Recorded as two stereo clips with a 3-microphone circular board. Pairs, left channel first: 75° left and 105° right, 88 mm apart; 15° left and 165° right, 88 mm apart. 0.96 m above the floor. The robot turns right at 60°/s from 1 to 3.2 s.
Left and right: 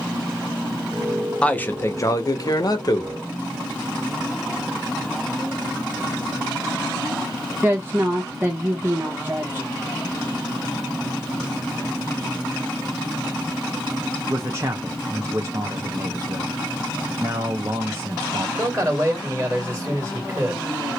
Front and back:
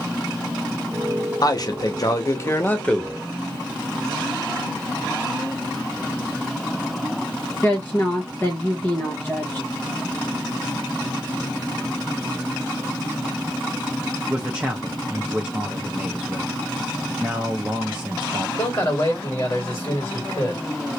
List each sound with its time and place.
1.4 s a man speaking: straight ahead, 0.7 m; by 3.1 s 105° left, 0.7 m
7.6 s a woman speaking: 45° right, 1.0 m
14.3 s a man speaking: 100° right, 0.7 m
18.6 s a man speaking: 30° right, 2 m